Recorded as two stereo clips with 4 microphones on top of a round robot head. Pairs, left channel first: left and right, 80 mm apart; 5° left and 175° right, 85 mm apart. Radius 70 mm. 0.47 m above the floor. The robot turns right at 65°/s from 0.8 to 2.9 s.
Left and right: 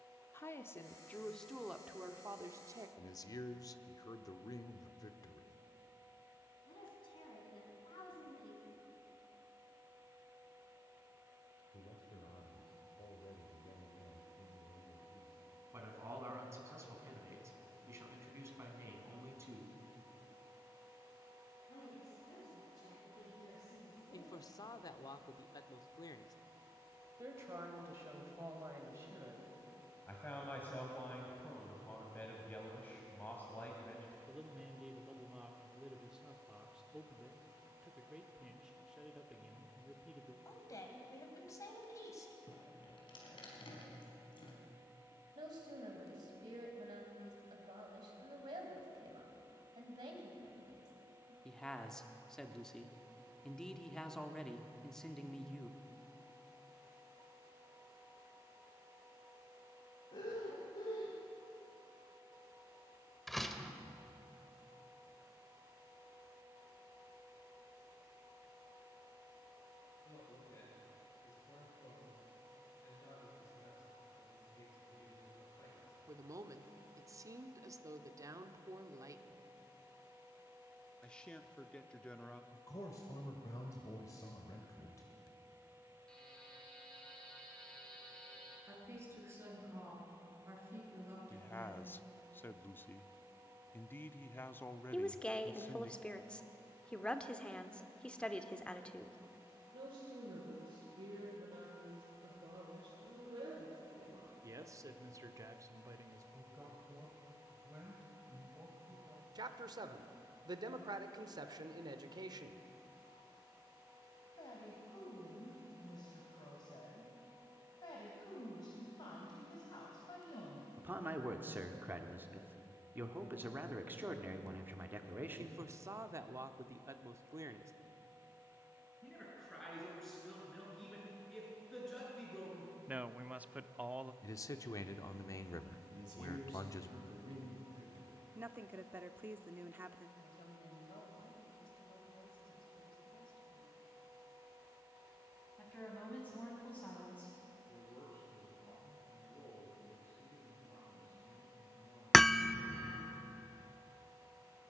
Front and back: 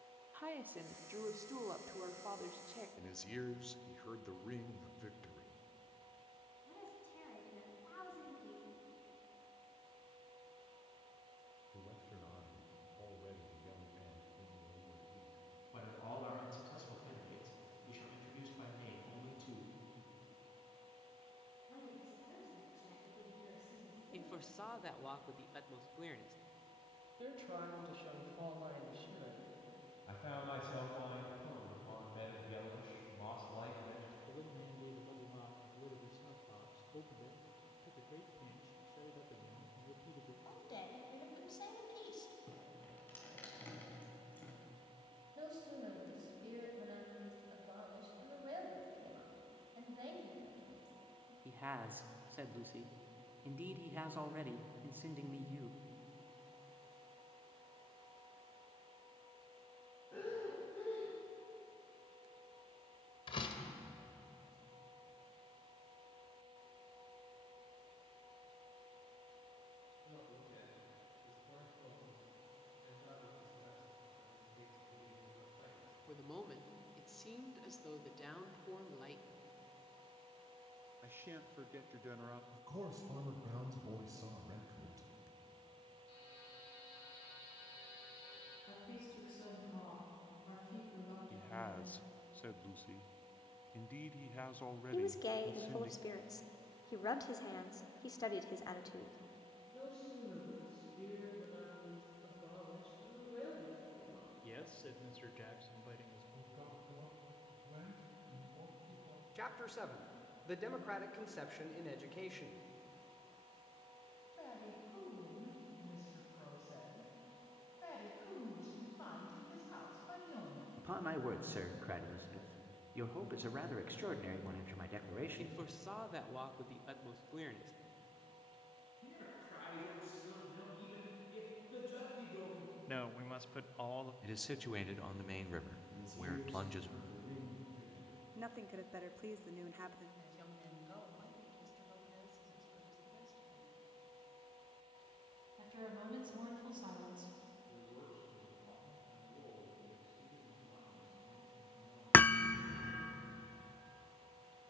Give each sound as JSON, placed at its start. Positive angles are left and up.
{"t": 0.3, "sound": "a woman speaking", "azimuth_deg": 130, "distance_m": 1.1}
{"t": 3.0, "sound": "a man speaking", "azimuth_deg": 85, "distance_m": 1.0}
{"t": 6.7, "sound": "a woman speaking", "azimuth_deg": 70, "distance_m": 5.5}
{"t": 11.7, "sound": "a man speaking", "azimuth_deg": 85, "distance_m": 2.0}
{"t": 15.7, "sound": "a man speaking", "azimuth_deg": -35, "distance_m": 4.5}
{"t": 21.7, "sound": "a woman speaking", "azimuth_deg": 50, "distance_m": 10.0}
{"t": 24.1, "sound": "a man speaking", "azimuth_deg": 85, "distance_m": 1.0}
{"t": 27.2, "sound": "a woman speaking", "azimuth_deg": -155, "distance_m": 3.0}
{"t": 30.1, "sound": "a man speaking", "azimuth_deg": 25, "distance_m": 3.0}
{"t": 34.3, "sound": "a man speaking", "azimuth_deg": -15, "distance_m": 1.4}
{"t": 40.5, "sound": "a woman speaking", "azimuth_deg": 40, "distance_m": 3.0}
{"t": 42.5, "sound": "dripping", "azimuth_deg": 75, "distance_m": 5.0}
{"t": 45.4, "sound": "a woman speaking", "azimuth_deg": -130, "distance_m": 4.0}
{"t": 51.5, "sound": "a man speaking", "azimuth_deg": 165, "distance_m": 1.4}
{"t": 60.1, "sound": "breathing", "azimuth_deg": 75, "distance_m": 10.0}
{"t": 63.3, "sound": "a door slam", "azimuth_deg": 0, "distance_m": 1.8}
{"t": 70.0, "sound": "a man speaking", "azimuth_deg": 40, "distance_m": 9.5}
{"t": 76.1, "sound": "a woman speaking", "azimuth_deg": -80, "distance_m": 1.4}
{"t": 81.0, "sound": "a man speaking", "azimuth_deg": 155, "distance_m": 0.7}
{"t": 82.5, "sound": "a man speaking", "azimuth_deg": 140, "distance_m": 1.8}
{"t": 86.1, "sound": "a buzzer", "azimuth_deg": 10, "distance_m": 8.5}
{"t": 88.7, "sound": "a woman speaking", "azimuth_deg": -35, "distance_m": 7.5}
{"t": 91.3, "sound": "a man speaking", "azimuth_deg": 60, "distance_m": 0.8}
{"t": 94.9, "sound": "a woman speaking", "azimuth_deg": 15, "distance_m": 1.4}
{"t": 99.7, "sound": "a woman speaking", "azimuth_deg": -65, "distance_m": 9.0}
{"t": 104.4, "sound": "a man speaking", "azimuth_deg": -65, "distance_m": 1.5}
{"t": 106.3, "sound": "a man speaking", "azimuth_deg": -165, "distance_m": 2.5}
{"t": 109.3, "sound": "a man speaking", "azimuth_deg": -85, "distance_m": 1.5}
{"t": 114.4, "sound": "a woman speaking", "azimuth_deg": 60, "distance_m": 3.5}
{"t": 120.8, "sound": "a man speaking", "azimuth_deg": -130, "distance_m": 1.5}
{"t": 125.4, "sound": "a man speaking", "azimuth_deg": -95, "distance_m": 1.1}
{"t": 129.0, "sound": "a man speaking", "azimuth_deg": 5, "distance_m": 6.0}
{"t": 132.9, "sound": "a man speaking", "azimuth_deg": -50, "distance_m": 0.7}
{"t": 134.2, "sound": "a man speaking", "azimuth_deg": 90, "distance_m": 1.0}
{"t": 135.9, "sound": "a man speaking", "azimuth_deg": -130, "distance_m": 4.5}
{"t": 138.3, "sound": "a woman speaking", "azimuth_deg": -135, "distance_m": 0.8}
{"t": 140.2, "sound": "a woman speaking", "azimuth_deg": 100, "distance_m": 3.5}
{"t": 145.6, "sound": "a woman speaking", "azimuth_deg": 165, "distance_m": 5.0}
{"t": 147.7, "sound": "a man speaking", "azimuth_deg": 30, "distance_m": 9.5}
{"t": 152.1, "sound": "hammering", "azimuth_deg": 10, "distance_m": 0.6}